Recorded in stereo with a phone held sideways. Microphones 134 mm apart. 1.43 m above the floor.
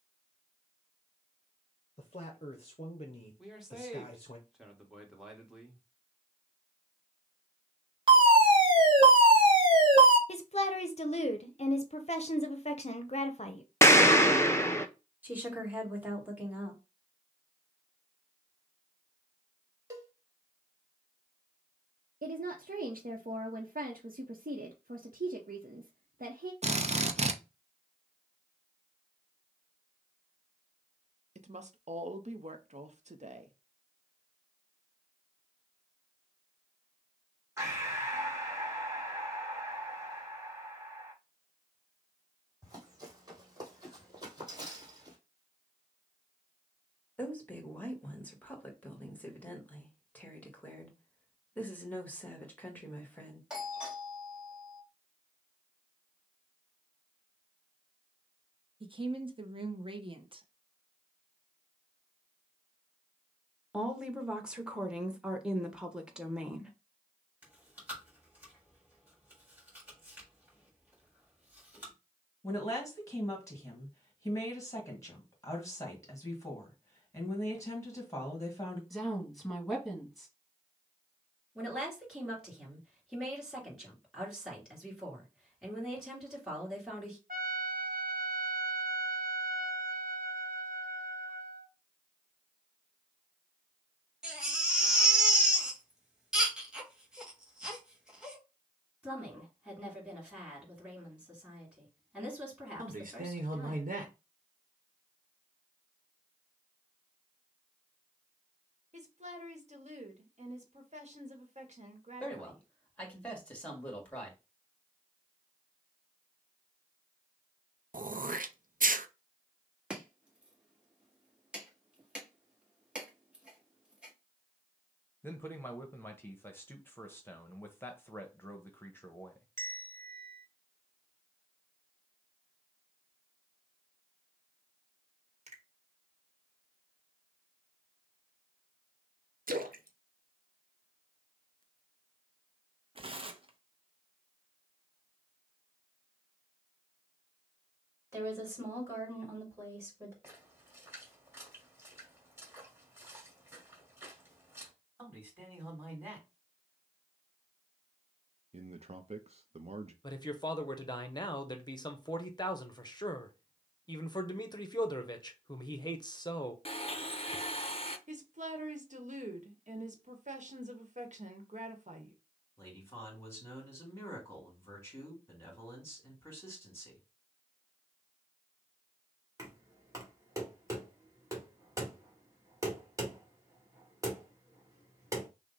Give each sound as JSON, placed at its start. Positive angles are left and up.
{"t": 2.0, "sound": "a man speaking", "side_deg": 45, "distance_m": 0.7}
{"t": 3.4, "sound": "a man speaking", "side_deg": -5, "distance_m": 1.4}
{"t": 8.1, "sound": "a fire alarm", "side_deg": -35, "distance_m": 1.5}
{"t": 10.3, "sound": "a woman speaking", "side_deg": 50, "distance_m": 0.6}
{"t": 13.8, "sound": "an explosion", "side_deg": 20, "distance_m": 0.6}
{"t": 15.2, "sound": "a woman speaking", "side_deg": -10, "distance_m": 1.7}
{"t": 19.9, "sound": "a cowbell", "side_deg": -20, "distance_m": 1.0}
{"t": 22.2, "sound": "a woman speaking", "side_deg": -90, "distance_m": 0.7}
{"t": 26.6, "sound": "a drill", "side_deg": -50, "distance_m": 0.6}
{"t": 31.4, "sound": "a woman speaking", "side_deg": -55, "distance_m": 0.7}
{"t": 37.6, "sound": "breathing", "side_deg": -20, "distance_m": 1.4}
{"t": 42.6, "sound": "running footsteps", "side_deg": -25, "distance_m": 2.5}
{"t": 47.2, "sound": "a woman speaking", "side_deg": 10, "distance_m": 1.5}
{"t": 53.5, "sound": "a doorbell", "side_deg": -5, "distance_m": 2.5}
{"t": 58.8, "sound": "a woman speaking", "side_deg": -40, "distance_m": 0.8}
{"t": 63.7, "sound": "a woman speaking", "side_deg": -5, "distance_m": 1.1}
{"t": 67.4, "sound": "chewing", "side_deg": -10, "distance_m": 2.5}
{"t": 72.4, "sound": "a woman speaking", "side_deg": 20, "distance_m": 1.7}
{"t": 78.9, "sound": "a woman speaking", "side_deg": 0, "distance_m": 1.8}
{"t": 81.5, "sound": "a woman speaking", "side_deg": -5, "distance_m": 3.0}
{"t": 87.3, "sound": "a trumpet", "side_deg": -80, "distance_m": 1.1}
{"t": 94.2, "sound": "a baby crying", "side_deg": -5, "distance_m": 1.8}
{"t": 99.0, "sound": "a woman speaking", "side_deg": -5, "distance_m": 3.0}
{"t": 102.8, "sound": "a man speaking", "side_deg": -70, "distance_m": 1.0}
{"t": 108.9, "sound": "a woman speaking", "side_deg": -50, "distance_m": 1.4}
{"t": 112.2, "sound": "a man speaking", "side_deg": 10, "distance_m": 2.0}
{"t": 117.9, "sound": "throat clearing", "side_deg": -75, "distance_m": 0.5}
{"t": 119.9, "sound": "chopping", "side_deg": -10, "distance_m": 1.4}
{"t": 125.2, "sound": "a man speaking", "side_deg": 15, "distance_m": 0.9}
{"t": 129.6, "sound": "a bell", "side_deg": 20, "distance_m": 1.8}
{"t": 135.5, "sound": "a finger snap", "side_deg": -50, "distance_m": 1.2}
{"t": 139.5, "sound": "a splash", "side_deg": -85, "distance_m": 0.7}
{"t": 142.9, "sound": "tearing paper", "side_deg": -40, "distance_m": 0.7}
{"t": 148.1, "sound": "a woman speaking", "side_deg": -20, "distance_m": 2.5}
{"t": 150.2, "sound": "a splash", "side_deg": -20, "distance_m": 1.9}
{"t": 155.0, "sound": "a man speaking", "side_deg": -15, "distance_m": 3.0}
{"t": 158.5, "sound": "a man speaking", "side_deg": -50, "distance_m": 0.5}
{"t": 160.0, "sound": "a man speaking", "side_deg": 30, "distance_m": 0.9}
{"t": 166.7, "sound": "a blender", "side_deg": 45, "distance_m": 0.6}
{"t": 168.1, "sound": "a woman speaking", "side_deg": -60, "distance_m": 1.0}
{"t": 172.6, "sound": "a man speaking", "side_deg": 20, "distance_m": 2.5}
{"t": 179.4, "sound": "knocking", "side_deg": -20, "distance_m": 2.0}